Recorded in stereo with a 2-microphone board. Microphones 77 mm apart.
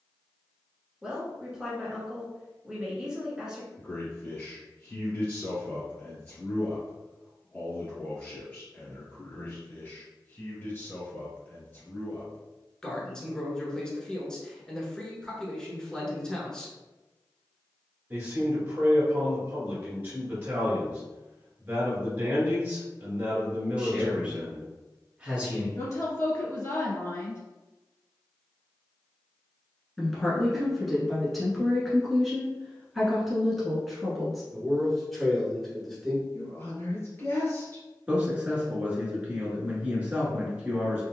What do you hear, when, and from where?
1.0 s a woman speaking: 10° right (ahead or behind), 1.4 m
3.8 s a man speaking: 25° left (ahead or behind), 1.8 m
9.2 s a man speaking: 30° left (ahead or behind), 1.6 m
12.8 s a man speaking: 10° left (ahead or behind), 1.2 m
18.1 s a man speaking: 25° right (ahead or behind), 1.5 m
23.8 s a man speaking: 15° right (ahead or behind), 1.6 m
25.8 s a woman speaking: 40° left (ahead or behind), 1.3 m
30.0 s a woman speaking: centre (ahead or behind), 1.5 m
34.5 s a man speaking: centre (ahead or behind), 1.1 m
36.3 s a woman speaking: 35° left (ahead or behind), 1.9 m
38.1 s a man speaking: 20° right (ahead or behind), 1.2 m